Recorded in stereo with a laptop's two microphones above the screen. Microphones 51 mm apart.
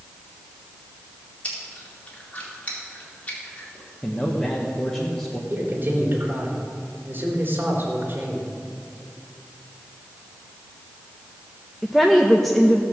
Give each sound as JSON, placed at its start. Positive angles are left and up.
{"t": 1.4, "sound": "chewing", "side_deg": 25, "distance_m": 3.5}
{"t": 4.0, "sound": "a man speaking", "side_deg": 15, "distance_m": 1.0}
{"t": 5.5, "sound": "a man speaking", "side_deg": -40, "distance_m": 3.5}
{"t": 11.8, "sound": "a woman speaking", "side_deg": 5, "distance_m": 0.7}